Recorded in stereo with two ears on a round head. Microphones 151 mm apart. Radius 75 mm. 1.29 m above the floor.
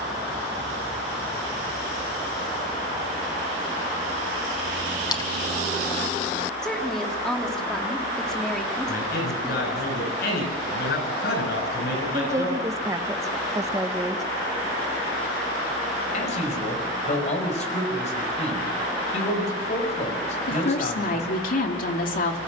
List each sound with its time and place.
5.1 s a splash: 25° left (ahead or behind), 2.5 m
6.6 s a woman speaking: 5° left (ahead or behind), 3 m
8.9 s a man speaking: 60° left (ahead or behind), 9.5 m
12.1 s a woman speaking: 20° right (ahead or behind), 1.4 m
16.1 s a man speaking: 45° left (ahead or behind), 6 m
20.5 s a woman speaking: 55° left (ahead or behind), 3 m